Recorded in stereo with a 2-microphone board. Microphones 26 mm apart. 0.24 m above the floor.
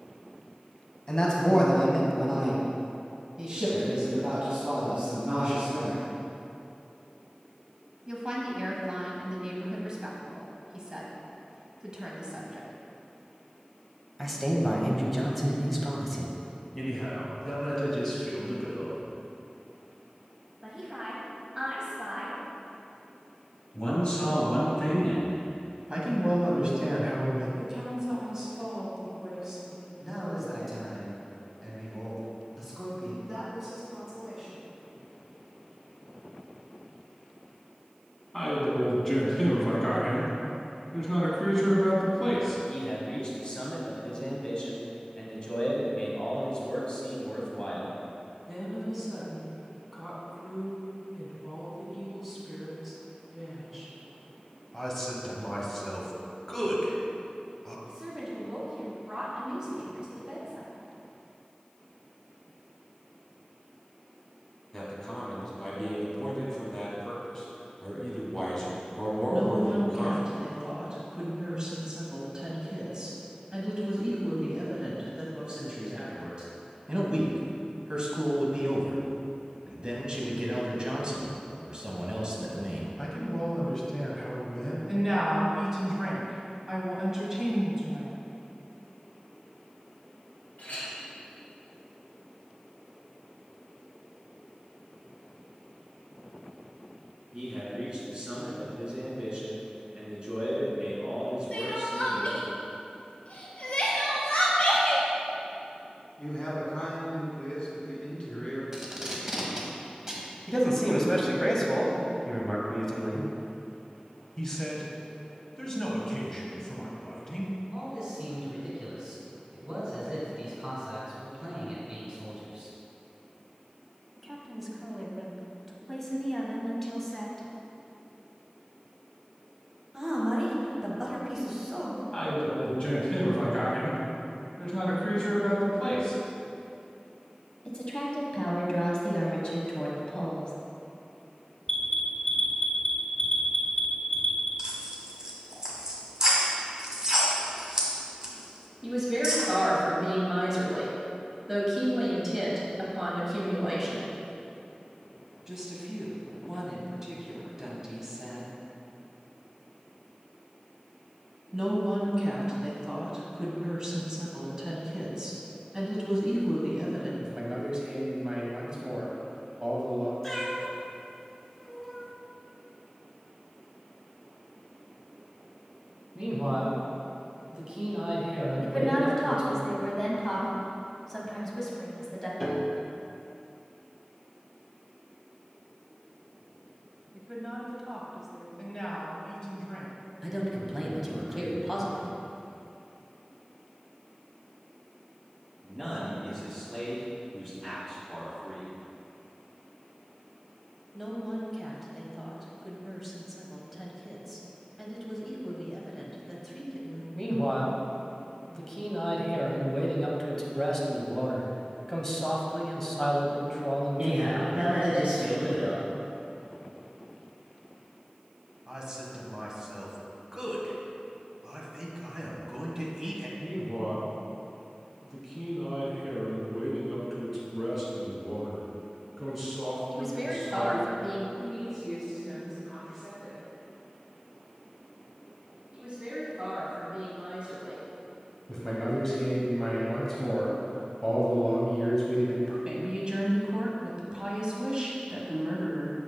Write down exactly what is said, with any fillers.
And that's more than I meant when I... He shivered as he would out just swallow some nauseous air. You'll find the air flying in the neighborhood respectable, he said, to turn the subject. I stand by Andrew Johnson and his policy. Anyhow, that letter just filled the bill. But he cried, I spy. One saw one thing and... I can well understand how we make the town's eyes fall before us. Now is thy time, and behold, the scorpion. That was his consolation. I will judge him if I got him. There's not a creature about the place. He had reached the summit of his ambition, and the joy of it made all his work seem worthwhile. Then of a sudden, cock crew, and all the evil spirits vanished. I said to myself, good. A servant who awoke him brought a newspaper to the bedside. Now the Commons, by being appointed for that purpose, are either wiser or more no one confident. Could nurse and settle ten kids, and it was equally evident that both centuries afterwards, in a week, her school would be over, and then she would get Elder Johnson or someone else that name. I can well understand how we went. And now, eat and drink. I will entertain you tonight. He had reached the summit of his ambition, and the joy of it made all his work seem. They don't love me! They don't love me! You have a kind nucleus of the interior. He doesn't seem especially graceful, he remarked musingly. He said, there's no occasion for my writing. All this seemed ridiculous. It was as if these Cossacks were playing at being soldiers. Captain's curly lip took place in the oven until set. Ah, Muddy, the butter piece is so... I would judge him if I got him. There's not a creature about the place. Its attractive power draws the armature toward the poles. He was very far from being miserly, though keenly intent upon accumulation. Just a few, one in particular, Dundee said. No one cat, they thought, could nurse and settle ten kids, and it was equally evident. My mother's came in mind once more, all the luck. Meanwhile, the keen-eyed Herod could not have talked as they were then talking, sometimes whispering as the duck did. They could not have talked as they were, and now eat and drink. I don't complain that you were clearly puzzled. None is a slave whose acts are free. No one cat, they thought, could nurse and settle ten kids, and it was equally evident that three kittens. Meanwhile, the keen-eyed heron, wading up to its breast in the water, comes softly and silently crawling. Anyhow, now that it is still the hill. I said to myself, good. I think I am going to eat it. Meanwhile, the keen-eyed heron, wading up to its breast in the water, comes softly. It was very far from being easiest him as a contraceptive. He was very far from being miserly. With my mother's hand in mine once more, all the long years we had been. May we adjourn the court with the pious wish that the murderer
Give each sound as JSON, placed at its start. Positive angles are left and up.
{"t": 1.1, "sound": "a man speaking", "side_deg": 30, "distance_m": 1.3}
{"t": 8.1, "sound": "a woman speaking", "side_deg": -30, "distance_m": 1.1}
{"t": 14.2, "sound": "a man speaking", "side_deg": 0, "distance_m": 0.9}
{"t": 16.7, "sound": "a man speaking", "side_deg": 10, "distance_m": 1.9}
{"t": 20.6, "sound": "a woman speaking", "side_deg": -20, "distance_m": 1.2}
{"t": 23.7, "sound": "a man speaking", "side_deg": 45, "distance_m": 2.0}
{"t": 25.9, "sound": "a man speaking", "side_deg": -35, "distance_m": 1.3}
{"t": 27.6, "sound": "a woman speaking", "side_deg": -20, "distance_m": 1.6}
{"t": 30.0, "sound": "a man speaking", "side_deg": 0, "distance_m": 1.8}
{"t": 33.2, "sound": "a woman speaking", "side_deg": -5, "distance_m": 2.0}
{"t": 38.3, "sound": "a man speaking", "side_deg": 20, "distance_m": 1.5}
{"t": 42.7, "sound": "a man speaking", "side_deg": 35, "distance_m": 1.4}
{"t": 48.5, "sound": "a woman speaking", "side_deg": 0, "distance_m": 1.9}
{"t": 54.7, "sound": "a man speaking", "side_deg": 5, "distance_m": 1.0}
{"t": 57.9, "sound": "a woman speaking", "side_deg": -25, "distance_m": 1.3}
{"t": 64.7, "sound": "a man speaking", "side_deg": 20, "distance_m": 1.6}
{"t": 69.3, "sound": "a woman speaking", "side_deg": -25, "distance_m": 1.1}
{"t": 75.3, "sound": "a man speaking", "side_deg": -35, "distance_m": 1.9}
{"t": 76.9, "sound": "a man speaking", "side_deg": -35, "distance_m": 1.1}
{"t": 83.0, "sound": "a man speaking", "side_deg": 15, "distance_m": 1.1}
{"t": 84.9, "sound": "a woman speaking", "side_deg": -20, "distance_m": 1.8}
{"t": 90.6, "sound": "a clink", "side_deg": 75, "distance_m": 2.0}
{"t": 97.3, "sound": "a man speaking", "side_deg": -35, "distance_m": 2.0}
{"t": 101.5, "sound": "crying", "side_deg": 55, "distance_m": 1.3}
{"t": 106.2, "sound": "a man speaking", "side_deg": 45, "distance_m": 1.8}
{"t": 108.7, "sound": "tape being pulled", "side_deg": -20, "distance_m": 1.1}
{"t": 110.5, "sound": "a man speaking", "side_deg": 10, "distance_m": 1.0}
{"t": 114.4, "sound": "a man speaking", "side_deg": 20, "distance_m": 1.0}
{"t": 117.7, "sound": "a man speaking", "side_deg": -25, "distance_m": 1.4}
{"t": 124.2, "sound": "a woman speaking", "side_deg": -5, "distance_m": 1.0}
{"t": 125.9, "sound": "a woman speaking", "side_deg": 10, "distance_m": 1.2}
{"t": 129.9, "sound": "a woman speaking", "side_deg": -15, "distance_m": 1.1}
{"t": 132.1, "sound": "a man speaking", "side_deg": 35, "distance_m": 1.8}
{"t": 137.7, "sound": "a woman speaking", "side_deg": 35, "distance_m": 1.2}
{"t": 141.7, "sound": "an alarm", "side_deg": 10, "distance_m": 1.7}
{"t": 144.6, "sound": "tearing paper", "side_deg": -25, "distance_m": 1.4}
{"t": 148.8, "sound": "a woman speaking", "side_deg": -15, "distance_m": 1.3}
{"t": 155.5, "sound": "a woman speaking", "side_deg": -15, "distance_m": 1.4}
{"t": 161.5, "sound": "a woman speaking", "side_deg": -25, "distance_m": 1.3}
{"t": 167.2, "sound": "a man speaking", "side_deg": -30, "distance_m": 1.0}
{"t": 170.2, "sound": "a cat meowing", "side_deg": 10, "distance_m": 1.4}
{"t": 176.2, "sound": "a man speaking", "side_deg": -35, "distance_m": 1.5}
{"t": 178.6, "sound": "a woman speaking", "side_deg": 10, "distance_m": 1.3}
{"t": 182.4, "sound": "a piano", "side_deg": 5, "distance_m": 1.1}
{"t": 187.1, "sound": "a woman speaking", "side_deg": -10, "distance_m": 1.0}
{"t": 188.6, "sound": "a woman speaking", "side_deg": 25, "distance_m": 1.0}
{"t": 190.2, "sound": "a man speaking", "side_deg": -5, "distance_m": 1.1}
{"t": 195.6, "sound": "a man speaking", "side_deg": 0, "distance_m": 1.3}
{"t": 200.9, "sound": "a woman speaking", "side_deg": -5, "distance_m": 1.0}
{"t": 207.2, "sound": "a man speaking", "side_deg": 10, "distance_m": 1.0}
{"t": 214.0, "sound": "a man speaking", "side_deg": -55, "distance_m": 1.5}
{"t": 218.7, "sound": "a man speaking", "side_deg": -25, "distance_m": 1.2}
{"t": 223.4, "sound": "a man speaking", "side_deg": -5, "distance_m": 2.0}
{"t": 229.9, "sound": "a woman speaking", "side_deg": 0, "distance_m": 1.0}
{"t": 231.4, "sound": "a woman speaking", "side_deg": 0, "distance_m": 1.4}
{"t": 235.7, "sound": "a woman speaking", "side_deg": -45, "distance_m": 1.5}
{"t": 238.5, "sound": "a man speaking", "side_deg": 10, "distance_m": 1.0}
{"t": 242.7, "sound": "a woman speaking", "side_deg": -35, "distance_m": 1.2}